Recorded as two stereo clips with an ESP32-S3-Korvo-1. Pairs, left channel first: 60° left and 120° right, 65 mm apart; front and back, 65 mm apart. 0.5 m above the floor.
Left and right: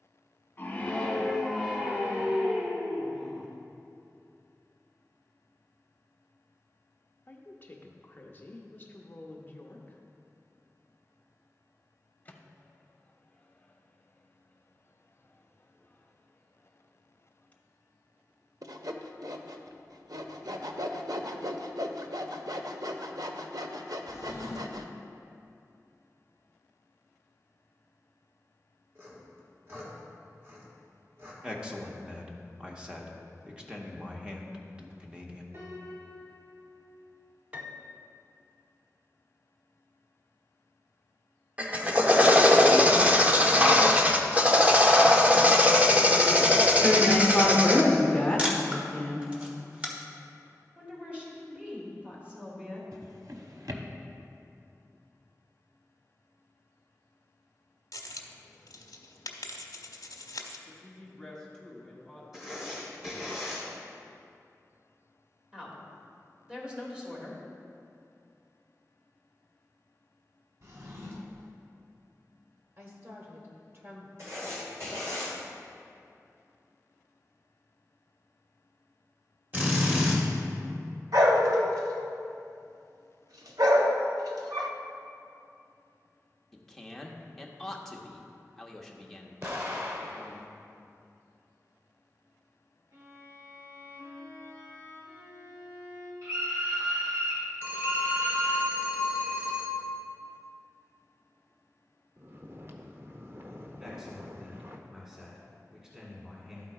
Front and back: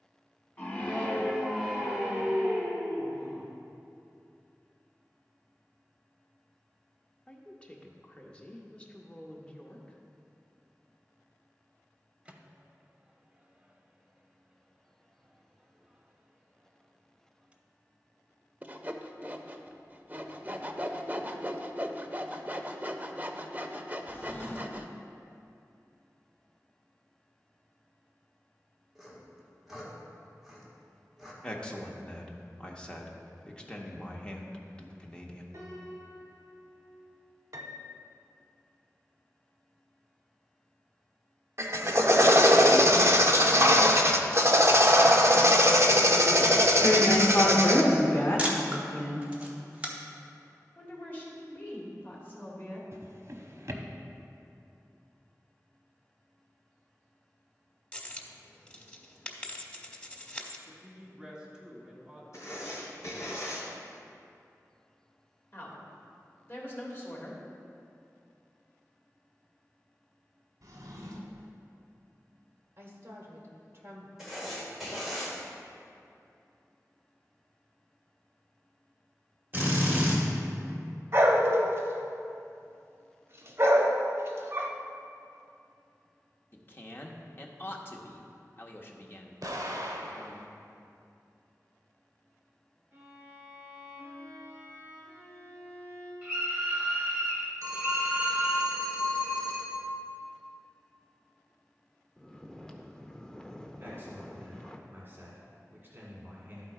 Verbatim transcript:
Are you taken crazy, Mister Roland York? Excellent, Ned, I said, extending my hand to the Canadian. Pretty nice lot of room you've got, said Ken. Wonder where she can be, thought Sylvia. But you need rest too, and others. Ow. There was no disorder. I started trembling. It can and ought to be, Alyosha began. Um... Excellent, Ned, I said, extending my hand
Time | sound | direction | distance
0.6 | a scream | 20° left | 1.6 m
7.3 | a woman speaking | 55° left | 0.8 m
12.2 | a microwave | 115° left | 0.6 m
18.6 | sawing | 115° right | 0.5 m
24.1 | a drawer | 50° left | 0.9 m
28.9 | sawing | 100° right | 1.5 m
31.4 | a man speaking | 60° right | 0.9 m
35.5 | a piano | 160° right | 3 m
37.5 | a piano | 175° left | 0.6 m
41.6 | a drill | straight behind | 0.6 m
46.8 | a woman speaking | 10° right | 1.2 m
48.4 | a camera shutter | 150° right | 1.2 m
50.8 | a woman speaking | 55° right | 2 m
52.9 | a drawer | 140° right | 0.8 m
57.9 | a dropped coin | 70° left | 0.7 m
60.7 | a woman speaking | 125° left | 1.3 m
62.3 | writing | 40° right | 3 m
65.5 | a woman speaking | 45° right | 1.6 m
70.6 | a drawer | 155° right | 1.2 m
72.8 | a woman speaking | 150° right | 1.6 m
74.2 | writing | 95° right | 2 m
79.5 | a drill | 150° right | 1.6 m
81.1 | a dog barking | 135° right | 0.7 m
86.5 | a man speaking | 25° right | 0.8 m
89.4 | an explosion | 170° right | 0.8 m
92.9 | a violin | 130° right | 2.5 m
96.2 | a scream | 115° right | 3 m
97.6 | a phone ringing | 170° right | 1.6 m
102.2 | snoring | 80° right | 0.6 m
103.8 | a man speaking | 175° left | 1.5 m